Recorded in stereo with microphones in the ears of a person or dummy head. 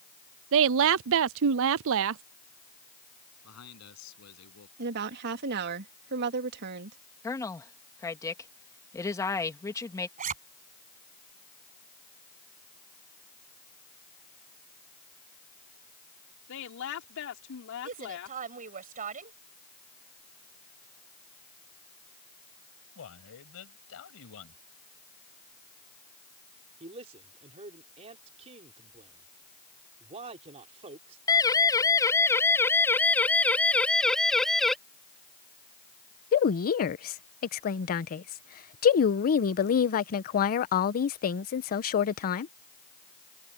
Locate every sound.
0.5 s a woman speaking: 70° right (ahead or behind)
3.4 s a man speaking: 85° left
4.8 s a woman speaking: 60° right (ahead or behind)
7.2 s a woman speaking: 20° left (ahead or behind)
10.2 s a zipper: 40° right (ahead or behind)
16.5 s a woman speaking: 70° left (ahead or behind)
17.8 s a woman speaking: 45° right (ahead or behind)
22.9 s a man speaking: 80° left
26.8 s a man speaking: 35° right (ahead or behind)
31.3 s a siren: 20° left (ahead or behind); by 34.8 s centre (ahead or behind)
36.3 s a woman speaking: 45° left (ahead or behind)